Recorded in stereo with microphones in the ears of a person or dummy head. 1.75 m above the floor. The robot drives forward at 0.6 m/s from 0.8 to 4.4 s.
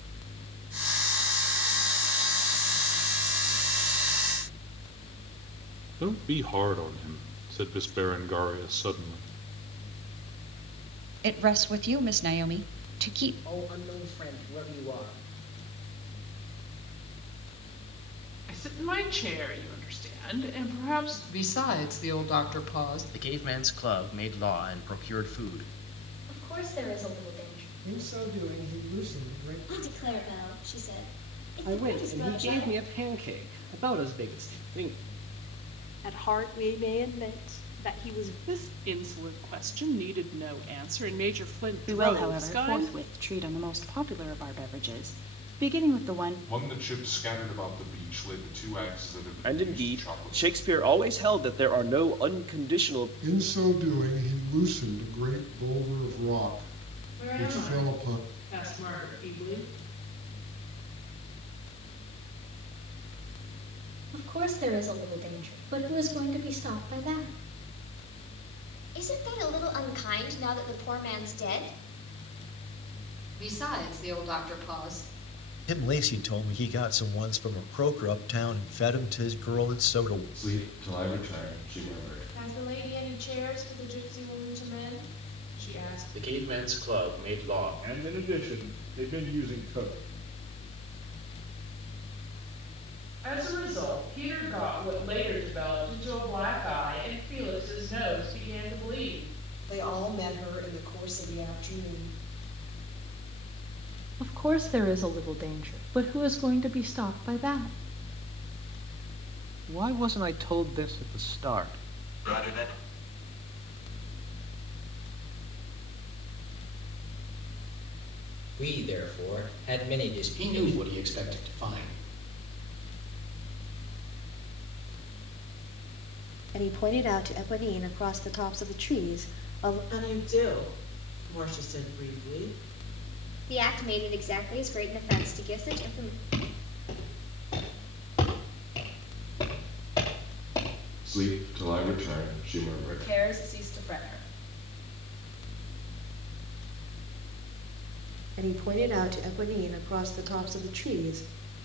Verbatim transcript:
"Don't be hard on him," said Miss Berengaria suddenly. "It rests with you, Miss Naomi, to keep..." "Oh, unknown friend, whoever you are." "I sit in my chair, you understand, and perhaps..." Besides, the old doctor paused. The Caveman's Club made law and procured food. Of course there is a little danger. In so doing, he loosened the great... "Auntie Clarabelle," she said. I went, and he gave me a pancake, about as big as your finger. At heart, we may admit that he was... This insolent question needed no answer, and Major Flint We will, however, Sky... forthwith treat on the most popular of our beverages, beginning with the one... Among the chips scattered about the beach lay the two axes that had been And indeed, chocolate. Shakespeare always held that there are no unconditional... In so doing, he loosened a great boulder of rock, Where which am fell I? upon... asked Margaret feebly. Of course there is a little danger, but who is going to be stopped by that? Isn't that a little unkind now that the poor man's dead? Besides, the old doctor paused. Tim Lacey told me he got some ones from a croaker uptown and fed them to his girl at Soda. Sleep till I return, she murmured. Has the lady any chairs for the gypsy woman to mend? She asked. The Caveman's Club made law. And in addition, they've been using coke. As a result, Peter got what later developed into a black eye, and Felix's nose began to bleed. They all met her in the course of the afternoon. Of course there is a little danger, but who is going to be stopped by that? Why wasn't I told this at the start? Roger that. We, therefore, had many disputes. He knew what he expected to find. And he pointed out to Eponine across the tops of the trees. Of How do you do? Marcia said briefly. The act made it exactly as great an offense to give such information. Sleep till I return, she murmured. Cares ceased to fret her. And he pointed out to Eponine across the tops of the trees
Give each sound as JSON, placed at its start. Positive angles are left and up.
{"t": 6.0, "sound": "a man speaking", "side_deg": -15, "distance_m": 0.5}
{"t": 11.2, "sound": "a woman speaking", "side_deg": -65, "distance_m": 0.7}
{"t": 13.4, "sound": "a man speaking", "side_deg": 35, "distance_m": 3.0}
{"t": 18.5, "sound": "a woman speaking", "side_deg": 5, "distance_m": 2.5}
{"t": 21.3, "sound": "a woman speaking", "side_deg": 70, "distance_m": 2.5}
{"t": 23.1, "sound": "a man speaking", "side_deg": 60, "distance_m": 1.1}
{"t": 26.3, "sound": "a woman speaking", "side_deg": 10, "distance_m": 9.5}
{"t": 27.8, "sound": "a man speaking", "side_deg": -75, "distance_m": 2.5}
{"t": 29.7, "sound": "a woman speaking", "side_deg": 85, "distance_m": 6.0}
{"t": 31.6, "sound": "a man speaking", "side_deg": -40, "distance_m": 0.6}
{"t": 36.0, "sound": "a woman speaking", "side_deg": 40, "distance_m": 0.7}
{"t": 38.5, "sound": "a woman speaking", "side_deg": -45, "distance_m": 0.7}
{"t": 41.9, "sound": "a woman speaking", "side_deg": -15, "distance_m": 0.9}
{"t": 46.5, "sound": "a man speaking", "side_deg": 10, "distance_m": 6.5}
{"t": 49.4, "sound": "a man speaking", "side_deg": -25, "distance_m": 0.7}
{"t": 53.2, "sound": "a man speaking", "side_deg": -85, "distance_m": 2.5}
{"t": 57.2, "sound": "a woman speaking", "side_deg": 50, "distance_m": 7.5}
{"t": 64.1, "sound": "a woman speaking", "side_deg": -45, "distance_m": 3.5}
{"t": 69.0, "sound": "a woman speaking", "side_deg": 75, "distance_m": 3.5}
{"t": 73.3, "sound": "a woman speaking", "side_deg": 0, "distance_m": 7.5}
{"t": 75.7, "sound": "a man speaking", "side_deg": 75, "distance_m": 0.9}
{"t": 80.3, "sound": "a man speaking", "side_deg": 15, "distance_m": 4.5}
{"t": 82.3, "sound": "a woman speaking", "side_deg": 75, "distance_m": 5.5}
{"t": 86.1, "sound": "a man speaking", "side_deg": -45, "distance_m": 4.5}
{"t": 87.8, "sound": "a man speaking", "side_deg": -35, "distance_m": 1.9}
{"t": 93.2, "sound": "a woman speaking", "side_deg": -5, "distance_m": 9.5}
{"t": 99.7, "sound": "a woman speaking", "side_deg": 30, "distance_m": 6.5}
{"t": 104.2, "sound": "a woman speaking", "side_deg": -5, "distance_m": 0.7}
{"t": 109.7, "sound": "a man speaking", "side_deg": -20, "distance_m": 0.6}
{"t": 112.2, "sound": "a man speaking", "side_deg": 90, "distance_m": 3.0}
{"t": 118.6, "sound": "a man speaking", "side_deg": 45, "distance_m": 8.5}
{"t": 120.4, "sound": "a man speaking", "side_deg": -30, "distance_m": 6.5}
{"t": 126.5, "sound": "a woman speaking", "side_deg": 45, "distance_m": 1.0}
{"t": 129.9, "sound": "a woman speaking", "side_deg": 60, "distance_m": 6.5}
{"t": 133.5, "sound": "a woman speaking", "side_deg": 45, "distance_m": 3.5}
{"t": 135.1, "sound": "footsteps", "side_deg": 60, "distance_m": 5.5}
{"t": 141.1, "sound": "a man speaking", "side_deg": -5, "distance_m": 4.0}
{"t": 142.9, "sound": "a woman speaking", "side_deg": 20, "distance_m": 5.5}
{"t": 148.4, "sound": "a woman speaking", "side_deg": -60, "distance_m": 1.5}